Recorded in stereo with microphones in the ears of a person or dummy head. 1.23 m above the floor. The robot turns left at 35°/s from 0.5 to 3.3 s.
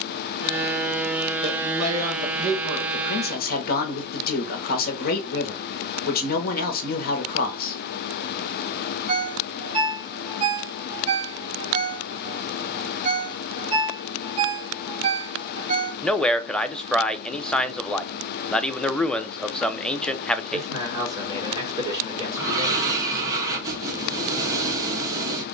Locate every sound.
1.4 s a woman speaking: straight ahead, 1.2 m; by 2.9 s 55° right, 1.2 m
2.9 s a man speaking: 55° left (ahead or behind), 1.1 m; by 7.8 s 45° left (ahead or behind), 1.1 m
9.1 s a ringtone: 35° right (ahead or behind), 1.0 m
16.0 s a man speaking: 5° left (ahead or behind), 0.5 m
20.5 s a man speaking: 15° right (ahead or behind), 3 m
22.4 s breathing: 15° right (ahead or behind), 0.9 m